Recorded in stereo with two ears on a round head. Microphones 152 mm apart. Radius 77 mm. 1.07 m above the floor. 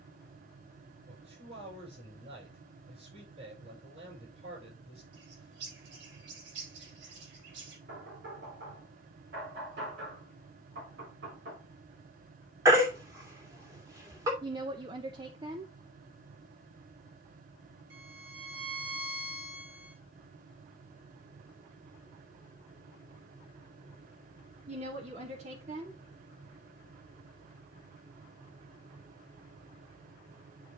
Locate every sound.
1.1 s a man speaking: 40° right (ahead or behind), 7.5 m
5.1 s a bird: 75° right (ahead or behind), 3 m
7.9 s knocking: 70° right (ahead or behind), 3.5 m
12.7 s a baby crying: 20° right (ahead or behind), 2.5 m
14.4 s a woman speaking: 25° right (ahead or behind), 0.8 m
17.9 s a violin: 75° right (ahead or behind), 6.5 m
24.7 s a woman speaking: 40° right (ahead or behind), 1.6 m